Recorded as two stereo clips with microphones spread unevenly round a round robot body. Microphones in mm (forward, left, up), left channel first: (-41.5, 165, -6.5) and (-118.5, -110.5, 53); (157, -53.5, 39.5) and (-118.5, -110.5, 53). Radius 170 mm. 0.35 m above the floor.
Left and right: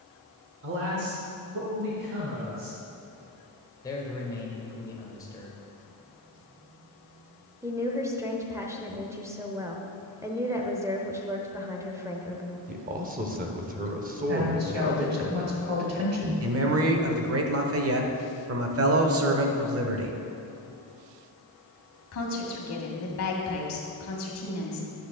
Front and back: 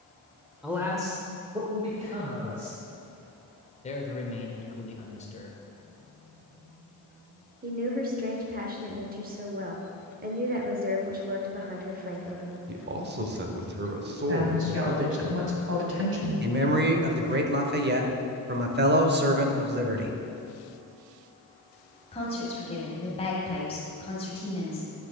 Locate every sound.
0.6 s a man speaking: 80° right, 1.1 m; by 2.7 s 105° right, 2.5 m
3.8 s a man speaking: 35° left, 1.4 m
7.6 s a woman speaking: 160° left, 0.9 m
12.7 s a man speaking: 160° right, 1.0 m
14.3 s a woman speaking: 135° right, 2.5 m
16.4 s a man speaking: 130° right, 1.1 m
22.1 s a woman speaking: 80° left, 2.0 m